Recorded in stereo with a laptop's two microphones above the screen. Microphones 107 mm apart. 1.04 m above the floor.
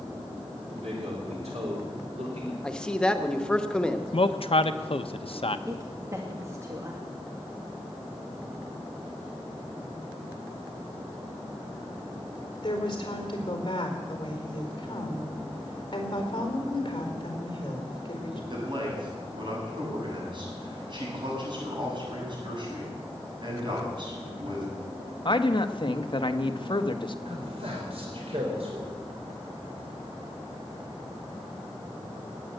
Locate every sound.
0.7 s a man speaking: 70° right (ahead or behind), 3 m; by 2.5 s 85° right, 3.5 m
2.6 s a man speaking: 10° left (ahead or behind), 0.9 m
4.1 s a man speaking: 60° left (ahead or behind), 0.9 m
5.7 s a woman speaking: 30° right (ahead or behind), 1.9 m
12.6 s a woman speaking: 45° left (ahead or behind), 4.5 m
18.5 s a man speaking: 50° right (ahead or behind), 7.5 m
25.2 s a man speaking: 45° left (ahead or behind), 1.2 m
27.2 s a man speaking: 65° right (ahead or behind), 4 m